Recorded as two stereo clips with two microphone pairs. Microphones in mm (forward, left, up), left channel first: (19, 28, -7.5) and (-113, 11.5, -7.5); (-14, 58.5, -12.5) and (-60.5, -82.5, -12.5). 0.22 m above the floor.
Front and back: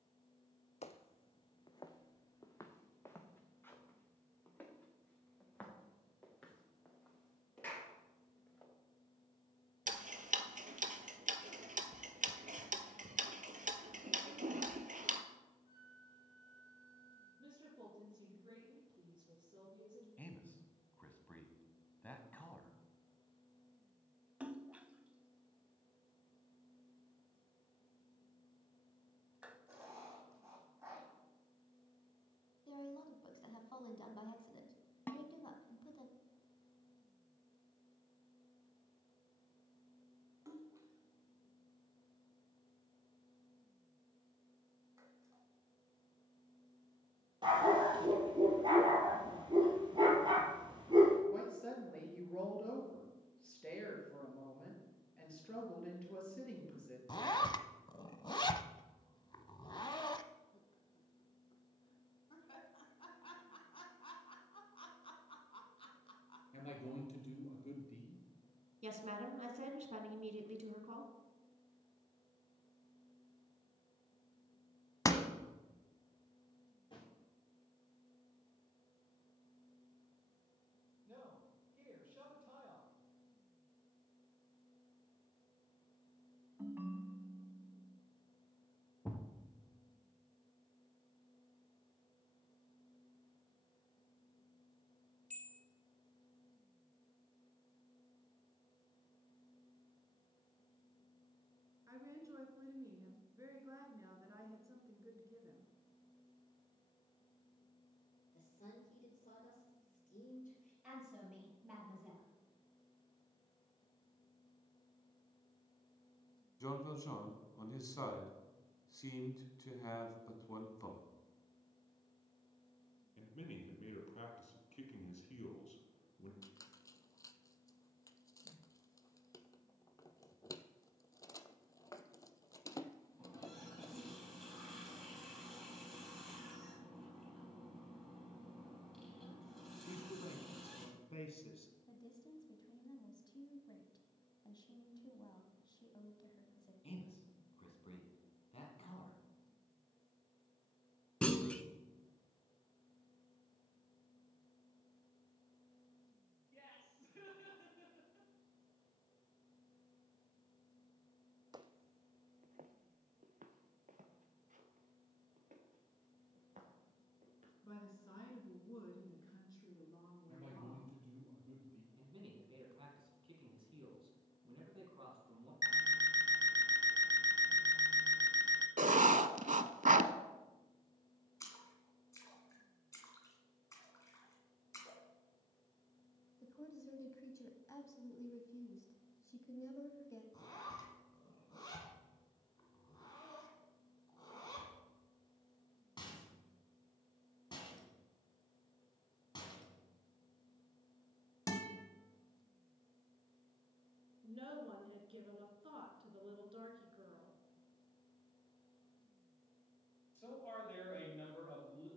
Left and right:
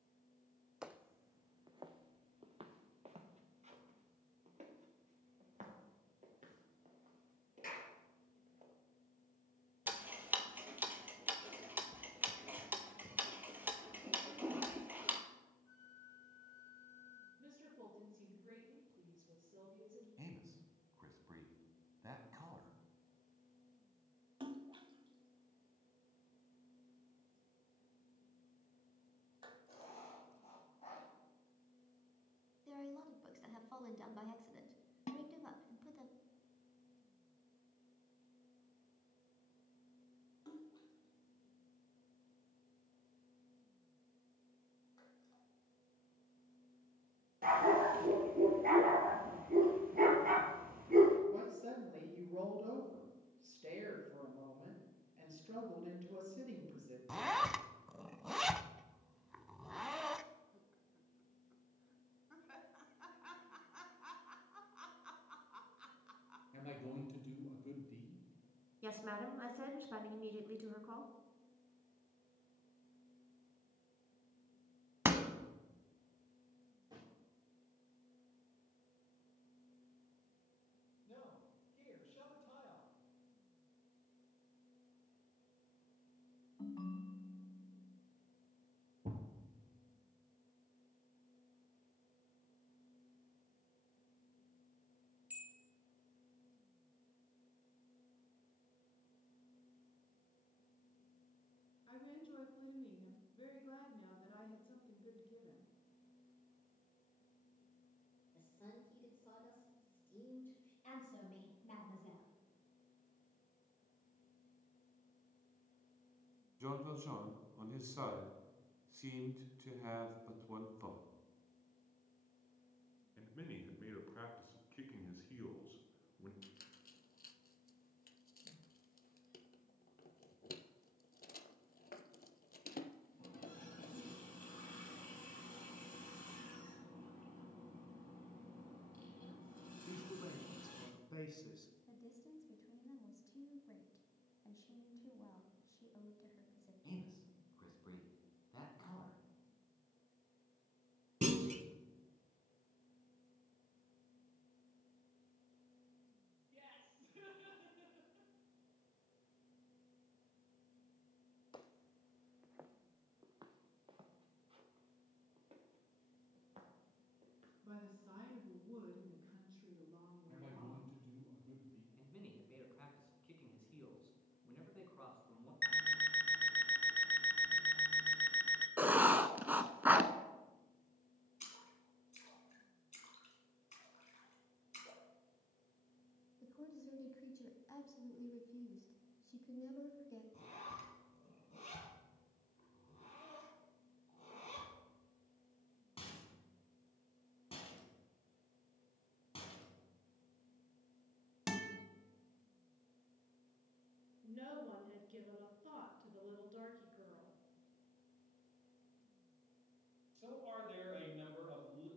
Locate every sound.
0.8 s footsteps: 25° right, 0.7 m; by 8.6 s 75° right, 5 m
7.6 s a clap: 85° left, 4 m
9.9 s ticking: 175° left, 1.1 m
15.7 s a flute: 135° left, 4 m
17.4 s a woman speaking: 125° right, 3.5 m
20.2 s a man speaking: 65° right, 1.2 m
24.4 s a splash: 110° right, 0.6 m
29.7 s writing: 120° left, 5.5 m
32.7 s a woman speaking: 25° right, 1.5 m
35.1 s a snare drum: 85° left, 0.7 m
40.5 s a splash: 130° left, 1.3 m
47.4 s a dog barking: 120° right, 2 m
51.3 s a woman speaking: 75° right, 4.5 m
57.1 s a zipper: 25° right, 0.6 m
60.5 s laughter: 25° right, 2 m
66.5 s a man speaking: 35° left, 3 m
68.8 s a woman speaking: straight behind, 2.0 m
75.0 s a door slam: 45° right, 1.0 m
76.9 s a drawer: 50° right, 3.5 m
81.1 s a man speaking: 110° left, 5 m
86.6 s a ringtone: 125° left, 0.7 m
89.0 s a thud: 75° right, 2.5 m
95.3 s a bell: 170° left, 1.9 m
101.9 s a woman speaking: 125° left, 2.5 m
108.3 s a woman speaking: 5° right, 3.5 m
110.8 s a woman speaking: 105° left, 5 m
116.6 s a man speaking: 45° right, 1.6 m
123.2 s a man speaking: 5° right, 2.0 m
126.4 s a squeak: 75° left, 0.6 m
133.2 s a running tap: 95° left, 4.5 m
139.9 s a man speaking: 20° left, 1.7 m
141.9 s a woman speaking: 25° left, 1.6 m
146.8 s a man speaking: 20° left, 2.5 m
151.2 s a clunk: 75° right, 0.9 m
156.5 s laughter: 70° right, 4.5 m
161.5 s footsteps: 130° left, 0.7 m; by 167.5 s 150° right, 3.5 m
167.6 s a woman speaking: 50° right, 2.5 m
170.3 s a man speaking: 140° right, 4.5 m
172.0 s a man speaking: 150° left, 2.5 m
175.6 s an alarm clock: 145° left, 0.7 m
178.8 s writing: 175° left, 0.7 m
181.4 s a splash: 70° left, 2.5 m
186.4 s a woman speaking: 40° left, 1.1 m
190.3 s a zipper: 60° left, 2.5 m
196.0 s a rattle: 45° left, 2 m
201.5 s a guitar: 30° right, 1.2 m
204.2 s a woman speaking: 130° right, 2.5 m
210.2 s a man speaking: 65° right, 5 m